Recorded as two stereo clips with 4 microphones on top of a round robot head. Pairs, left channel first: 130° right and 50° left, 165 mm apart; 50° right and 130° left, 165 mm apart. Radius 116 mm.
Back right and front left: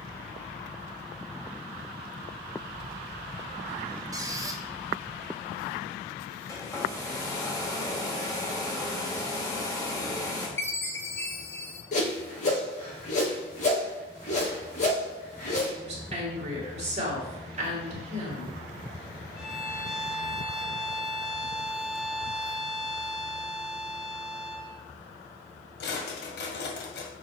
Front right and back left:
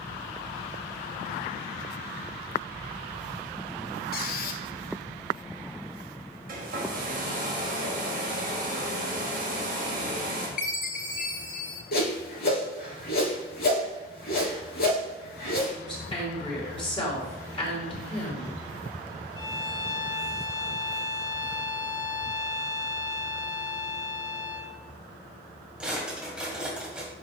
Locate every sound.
4.1 s a squeak: 20° right, 0.8 m
6.5 s a hair dryer: 160° left, 1.8 m
10.6 s a chime: 55° right, 1.1 m
11.9 s a whoosh: 80° right, 3 m
15.8 s a woman speaking: 5° left, 3 m
19.4 s a violin: 65° right, 3.5 m
25.8 s a drawer: 145° right, 1.6 m